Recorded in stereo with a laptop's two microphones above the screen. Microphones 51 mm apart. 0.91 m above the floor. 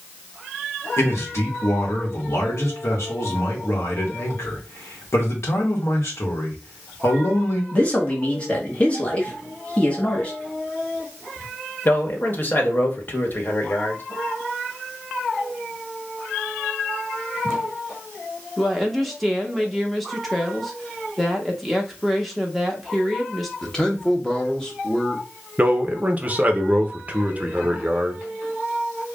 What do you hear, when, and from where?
1.0 s a man speaking: 60° left (ahead or behind), 1.1 m
7.7 s a man speaking: 25° left (ahead or behind), 1.0 m
11.8 s a man speaking: 40° left (ahead or behind), 1.2 m
18.6 s a woman speaking: centre (ahead or behind), 1.0 m
23.6 s a man speaking: 15° left (ahead or behind), 0.8 m
25.6 s a man speaking: 30° right (ahead or behind), 0.6 m